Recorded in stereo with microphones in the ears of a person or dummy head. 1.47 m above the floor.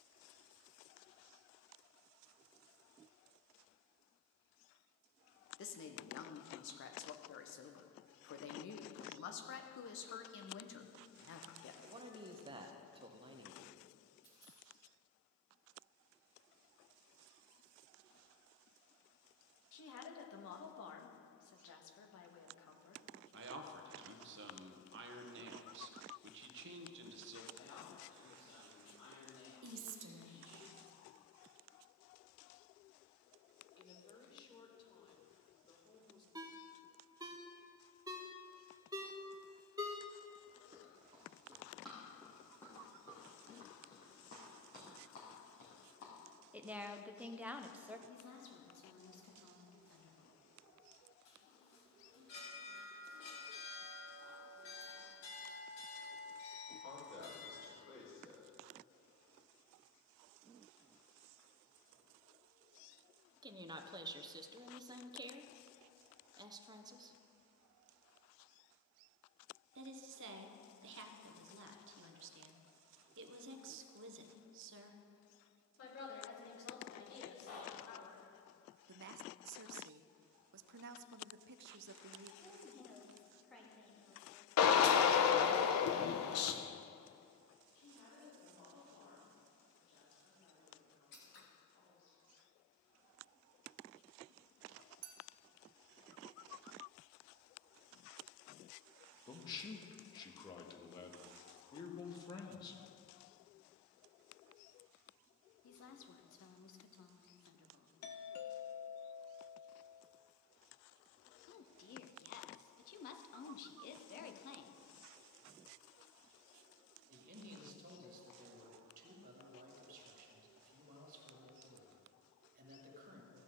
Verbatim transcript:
This made the young muskrats look very sober, for they knew that a muskrat who is hurt in winter never gets well. One of me is that, told Lightning Bolt. She had it at the model farm, said Jasper by way of comfort. I offered him some iron nails, which he changed into silver. Eastern. In a very short time, the home was... It narrowed the thing down at Circle's last words. Can you not place your sister in the same care? Asked Francis. That is to say, the half that was left, you understand. It was exquisite, sir. My brother has an exalted idea of such power. The Mask of Circe was pronounced one of the pictures of the youth. Cried Don't shoot, she cried to the lad. We're both friends. These last words fell on Mousqueton and Thunderbolt. Oh dear, yes. But you must own she is very plain. The Indians told us that there were two other light obstructions a few miles further forward, and that the current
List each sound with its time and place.
5.6 s a woman speaking: 60° left (ahead or behind), 1.1 m
11.8 s a man speaking: 25° right (ahead or behind), 0.8 m
14.2 s a dropped coin: 15° left (ahead or behind), 1.2 m
19.7 s a woman speaking: 80° left, 1.5 m
23.3 s a man speaking: 60° right (ahead or behind), 1.0 m
27.5 s a man speaking: 70° left (ahead or behind), 3 m
29.6 s a woman speaking: 65° right (ahead or behind), 1.4 m
33.8 s a woman speaking: 25° left (ahead or behind), 1.9 m
36.4 s a ringtone: 20° right (ahead or behind), 0.7 m
40.7 s running footsteps: 15° right (ahead or behind), 3.5 m; by 46.1 s 60° left (ahead or behind), 4.5 m
46.5 s a woman speaking: 10° right (ahead or behind), 0.6 m
48.1 s a woman speaking: 85° left, 2 m
51.2 s a chime: 75° left (ahead or behind), 3.5 m
56.7 s a man speaking: 55° left (ahead or behind), 4 m
63.4 s a woman speaking: 20° right (ahead or behind), 0.7 m
69.8 s a woman speaking: 65° right (ahead or behind), 1.0 m
75.8 s a woman speaking: 80° left, 4 m
77.5 s knocking: 50° left (ahead or behind), 2.5 m
78.9 s a woman speaking: 60° right (ahead or behind), 0.5 m
82.4 s a woman speaking: 5° left (ahead or behind), 2.0 m
84.6 s a drill: 85° left, 0.9 m
87.7 s a woman speaking: 75° left (ahead or behind), 3.5 m
91.1 s scissors: 45° left (ahead or behind), 1.0 m
95.0 s a clink: 40° right (ahead or behind), 0.9 m
99.3 s a man speaking: 20° left (ahead or behind), 1.3 m
105.6 s a woman speaking: 80° left, 1.3 m
108.0 s a doorbell: 50° left (ahead or behind), 0.6 m
111.5 s a woman speaking: 50° left (ahead or behind), 0.8 m
117.1 s a man speaking: 45° right (ahead or behind), 2.0 m